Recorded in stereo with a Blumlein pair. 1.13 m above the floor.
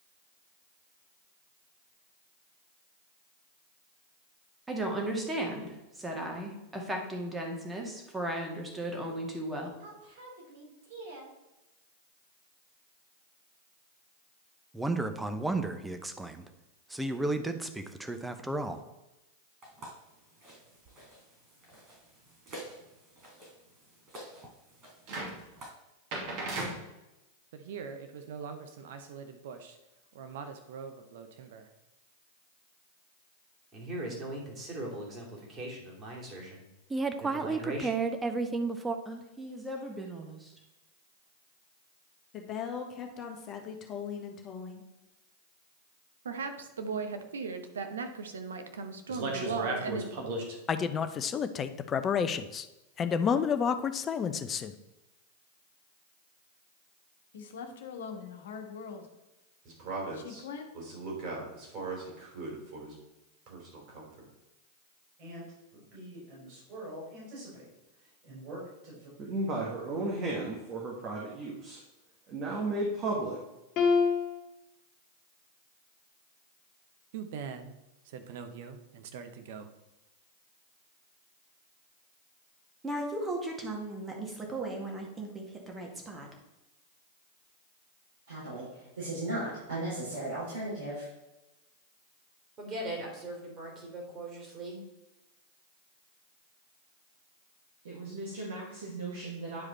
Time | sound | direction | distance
4.7 | a woman speaking | 10° right | 1.9 m
9.8 | a woman speaking | 55° right | 3 m
14.7 | a man speaking | 5° right | 0.8 m
19.6 | footsteps | 30° right | 4 m
25.1 | a cupboard door | 45° right | 2.5 m
27.5 | a man speaking | 55° right | 0.7 m
33.7 | a man speaking | 25° right | 3 m
36.9 | a woman speaking | 15° right | 0.6 m
39.0 | a woman speaking | 10° right | 1.2 m
42.3 | a woman speaking | 30° left | 1.4 m
46.2 | a woman speaking | 65° right | 0.9 m
49.1 | a man speaking | 50° right | 2 m
50.7 | a man speaking | 25° left | 0.6 m
57.3 | a woman speaking | 60° left | 1.3 m
59.6 | a man speaking | 45° right | 4 m
65.2 | a man speaking | 45° right | 4.5 m
69.2 | a man speaking | 35° right | 1.6 m
73.8 | a piano | 35° left | 1.3 m
77.1 | a man speaking | 50° right | 0.9 m
82.8 | a woman speaking | 15° right | 1.9 m
88.3 | a woman speaking | 65° right | 4.5 m
92.6 | a woman speaking | 30° right | 3 m
97.8 | a woman speaking | 60° right | 1.9 m